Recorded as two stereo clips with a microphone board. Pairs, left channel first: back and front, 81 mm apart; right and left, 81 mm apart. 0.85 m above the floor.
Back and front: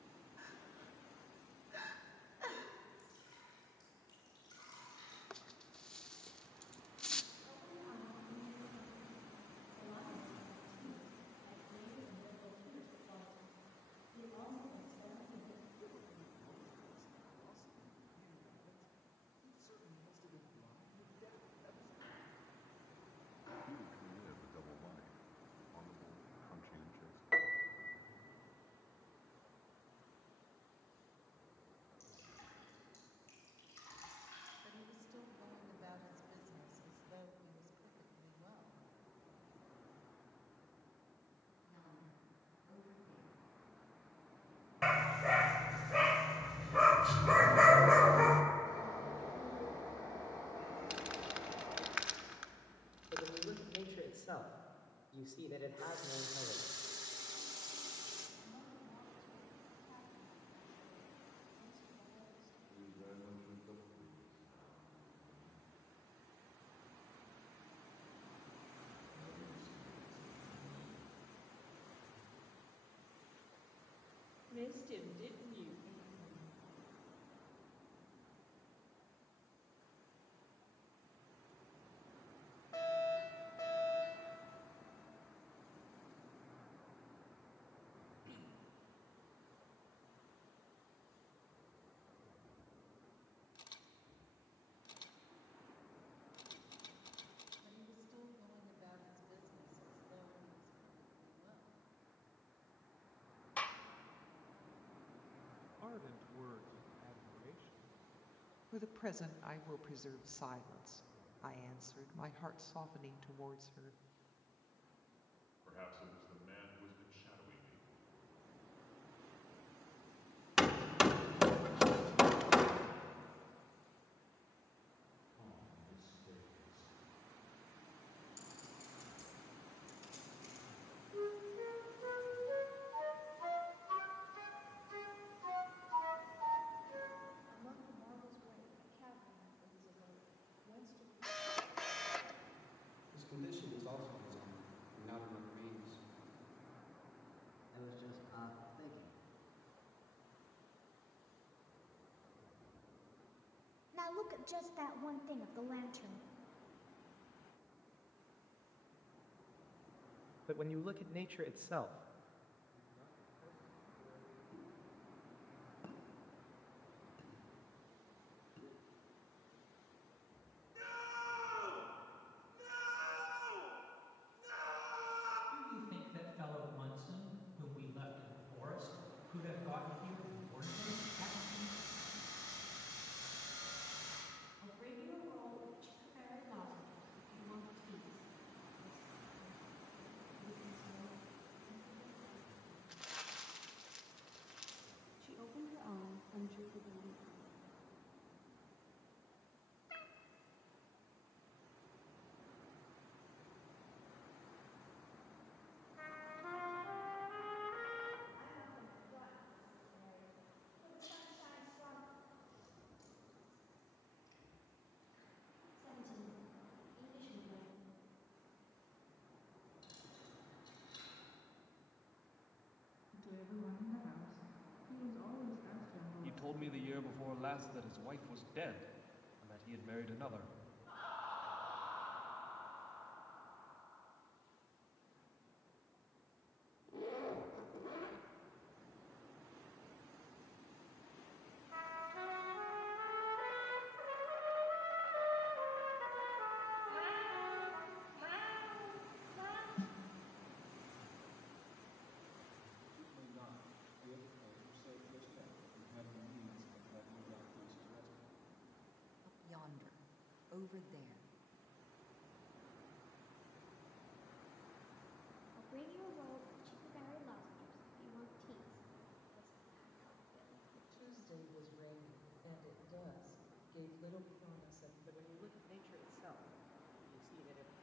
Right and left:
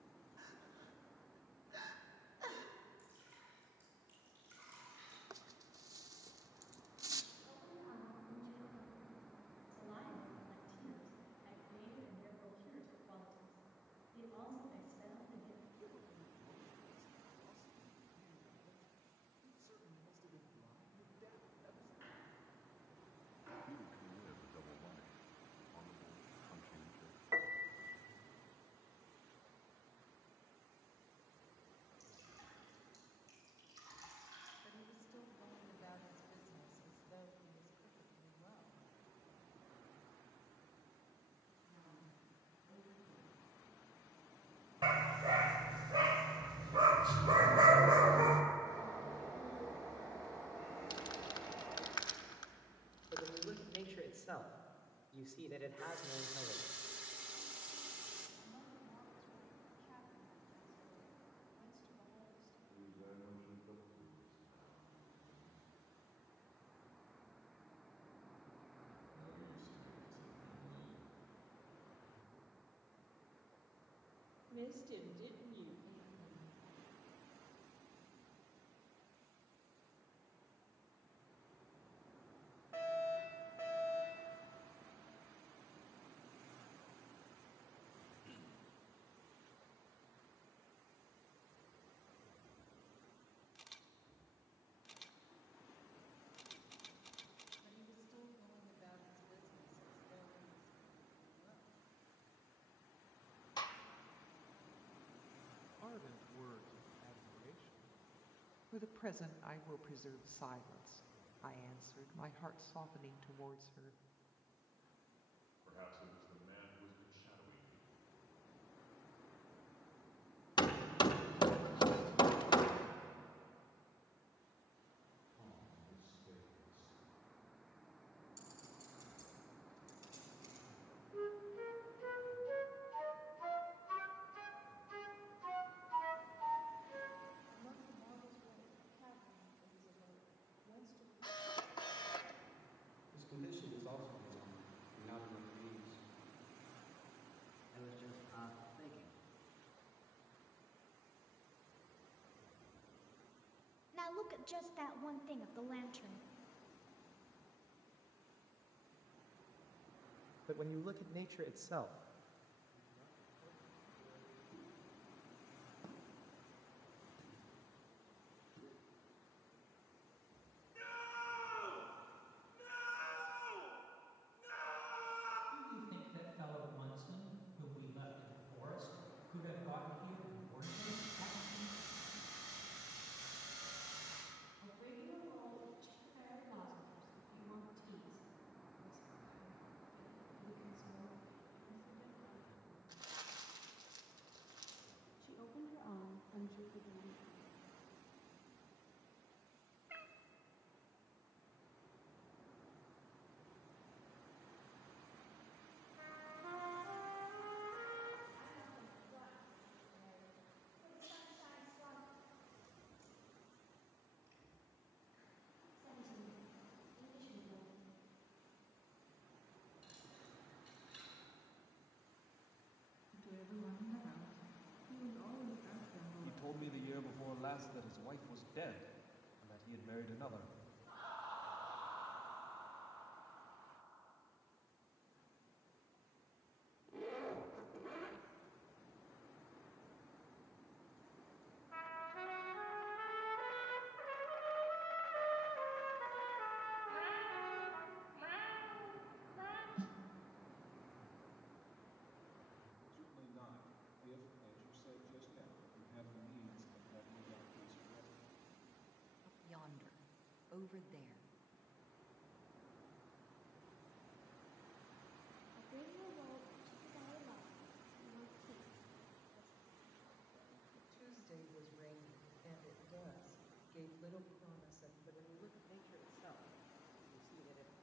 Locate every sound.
0.4 s crying: 55° left, 1.1 m
3.0 s dripping: 150° left, 7 m
5.3 s a rattle: 100° left, 0.5 m
7.3 s a woman speaking: 55° left, 5 m
9.7 s a woman speaking: 165° left, 6 m
15.6 s a man speaking: 140° left, 1.7 m
22.0 s a squeak: 145° left, 6.5 m
23.7 s a man speaking: 140° right, 0.8 m
27.3 s a piano: 85° left, 0.7 m
32.0 s dripping: 125° left, 4.5 m
34.6 s a woman speaking: 35° right, 1.9 m
41.5 s a woman speaking: 110° left, 7 m
44.8 s a dog barking: 85° left, 1.6 m
48.7 s a bird: 135° left, 7 m
50.9 s crumpling: 75° right, 0.8 m
53.1 s a man speaking: 175° right, 1.6 m
55.8 s a running tap: 20° left, 1.6 m
58.4 s a woman speaking: straight behind, 3 m
62.7 s a man speaking: 115° left, 3 m
69.1 s a man speaking: 45° left, 4.5 m
74.5 s a woman speaking: 70° left, 1.8 m
75.8 s a woman speaking: 110° left, 3 m
82.7 s a fire alarm: 140° left, 4 m
88.2 s throat clearing: 10° right, 1.4 m
93.5 s a camera shutter: straight behind, 0.8 m
97.6 s a woman speaking: straight ahead, 1.9 m
103.6 s a gunshot: 110° right, 0.9 m
105.8 s a man speaking: 25° right, 0.9 m
108.7 s a woman speaking: 115° right, 0.6 m
115.7 s a man speaking: 100° left, 4 m
120.6 s hammering: 85° right, 0.7 m
125.3 s a man speaking: 160° left, 3.5 m
128.4 s a clink: 50° left, 5 m
131.1 s a flute: 15° left, 1.2 m
137.5 s a woman speaking: 50° left, 3.5 m
141.2 s a camera shutter: 95° right, 0.7 m
143.1 s a man speaking: 30° left, 3.5 m
147.7 s a man speaking: 165° right, 2 m
153.9 s a woman speaking: 10° right, 0.8 m
160.5 s a man speaking: 65° left, 0.6 m
162.7 s a man speaking: 100° left, 3 m
164.5 s a pop: 120° left, 2 m
170.8 s a scream: 35° right, 2.5 m
175.5 s a man speaking: 70° left, 6 m
180.6 s sawing: 130° left, 6.5 m
184.6 s a woman speaking: 70° left, 7 m
191.4 s a woman speaking: 25° right, 3 m
192.9 s crumpling: 80° left, 1.2 m
195.2 s a woman speaking: 60° right, 0.9 m
199.9 s a cat meowing: 150° left, 0.7 m
206.0 s a trumpet: 90° left, 1.8 m
208.4 s a woman speaking: 140° left, 3.5 m
211.0 s a splash: 140° left, 4 m
215.8 s a woman speaking: 115° left, 5.5 m
219.8 s a dropped coin: 165° left, 4.5 m
223.1 s a woman speaking: 160° right, 1.8 m
226.2 s a man speaking: 70° right, 1.2 m
230.9 s laughter: 100° left, 6.5 m
236.9 s a zipper: straight behind, 1.4 m
241.7 s a trumpet: 5° right, 1.8 m
246.9 s a cat meowing: 30° left, 2 m
249.8 s a snare drum: 145° left, 0.7 m
252.9 s a man speaking: 5° right, 1.9 m
259.2 s a woman speaking: 15° left, 0.9 m
265.6 s a woman speaking: 105° left, 1.1 m
270.9 s a woman speaking: 175° left, 2.5 m
275.1 s a man speaking: 60° right, 1.0 m